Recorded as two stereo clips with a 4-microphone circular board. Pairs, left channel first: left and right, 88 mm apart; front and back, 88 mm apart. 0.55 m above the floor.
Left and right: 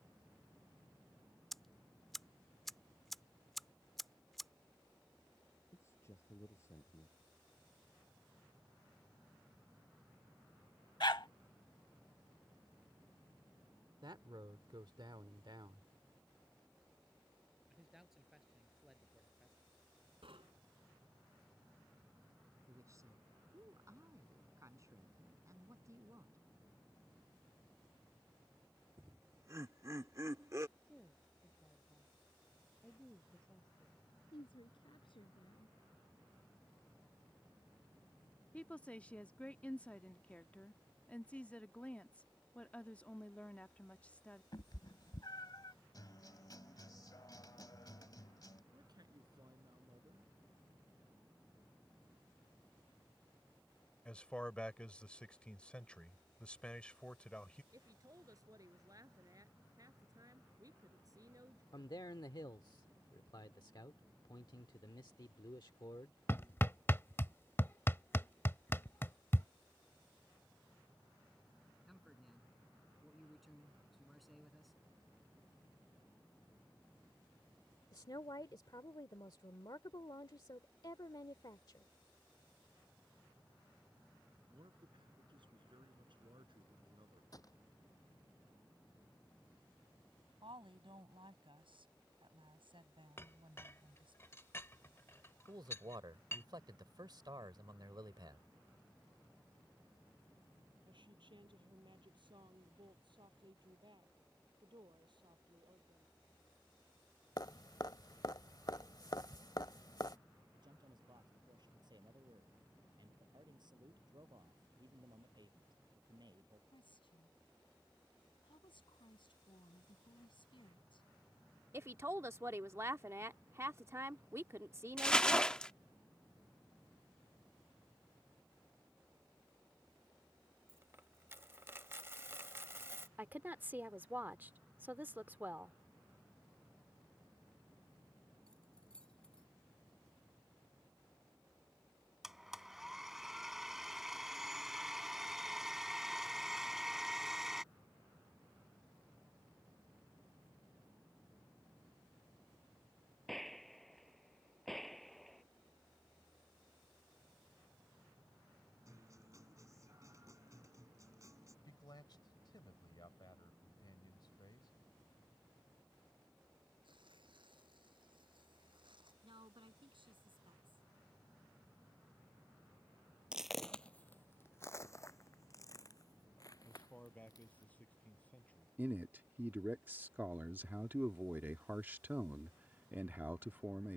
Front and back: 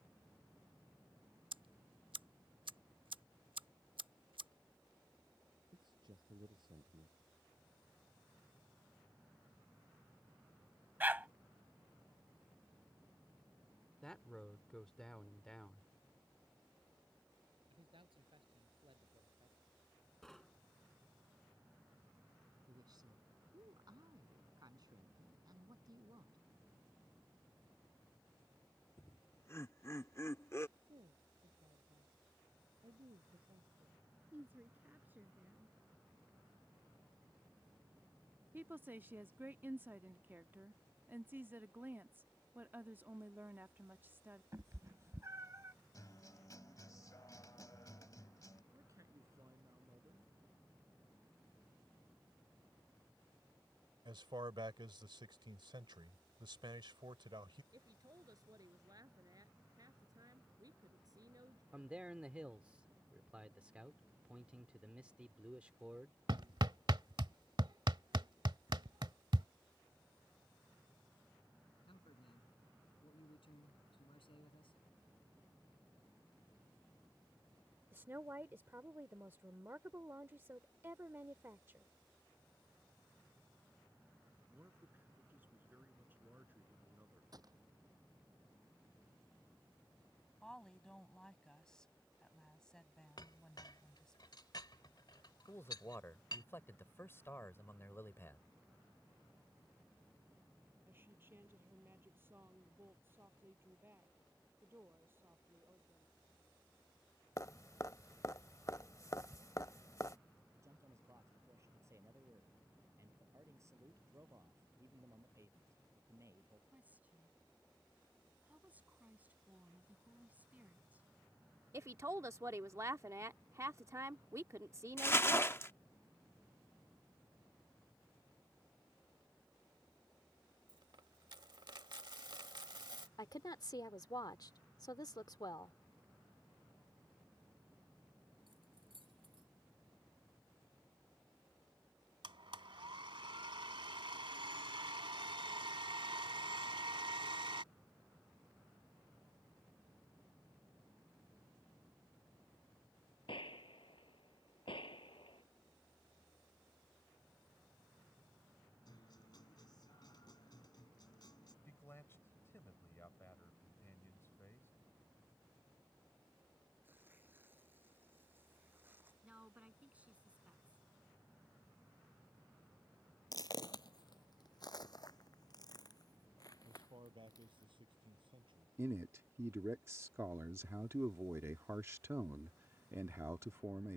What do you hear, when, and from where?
1.5 s ticking: straight behind
5.7 s a man speaking: 150° left
11.0 s a dog barking: 115° left
14.0 s a man speaking: 80° right
17.7 s a man speaking: 175° right
20.2 s knocking: 85° right
22.7 s a man speaking: 145° right
29.0 s laughter: 45° right
30.8 s a woman speaking: 170° left
34.3 s a woman speaking: 110° left
38.5 s a woman speaking: 145° left
44.5 s a cat meowing: 125° left
45.9 s a guitar: 45° left
48.7 s a man speaking: 130° right
54.0 s a man speaking: 165° left
57.7 s a woman speaking: 140° right
61.7 s a man speaking: 105° left
66.3 s hammering: 155° left
71.9 s a man speaking: straight ahead
77.9 s a woman speaking: 120° left
84.5 s a man speaking: 115° right
87.3 s a gunshot: 140° left
90.4 s a woman speaking: 85° right
93.2 s a clink: 30° left
95.5 s a man speaking: 60° right
100.8 s a woman speaking: 115° right
107.4 s dripping: 50° left
110.5 s a man speaking: 125° right
116.7 s a woman speaking: 110° left
121.7 s a woman speaking: 135° right
125.0 s crumpling: 20° left
130.7 s a dropped coin: 150° right
133.2 s a woman speaking: 25° right
138.5 s keys jangling: 170° left
142.2 s a blender: 175° right
153.3 s a gunshot: 5° left
158.8 s a guitar: 35° right
161.7 s a man speaking: 60° left
166.8 s tearing paper: 115° right
169.2 s a woman speaking: 105° right
173.3 s footsteps: 15° right; by 177.6 s 45° left
176.6 s a man speaking: 165° left
178.8 s a man speaking: 145° right